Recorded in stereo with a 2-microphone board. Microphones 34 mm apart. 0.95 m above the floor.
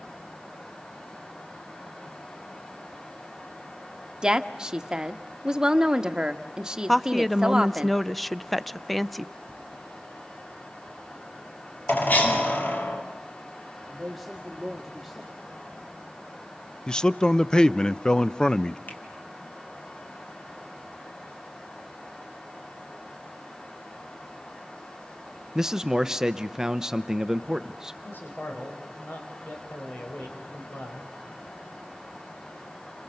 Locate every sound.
4.2 s a woman speaking: 20° right (ahead or behind), 1.2 m
6.9 s a woman speaking: centre (ahead or behind), 0.5 m
9.5 s a squeak: 70° left (ahead or behind), 3 m
12.1 s a cough: 60° left (ahead or behind), 3 m
13.9 s a man speaking: centre (ahead or behind), 2.0 m
16.9 s a man speaking: 20° left (ahead or behind), 0.5 m
18.9 s a finger snap: 60° left (ahead or behind), 3 m
25.6 s a man speaking: 20° right (ahead or behind), 0.7 m
28.0 s a man speaking: 70° left (ahead or behind), 6 m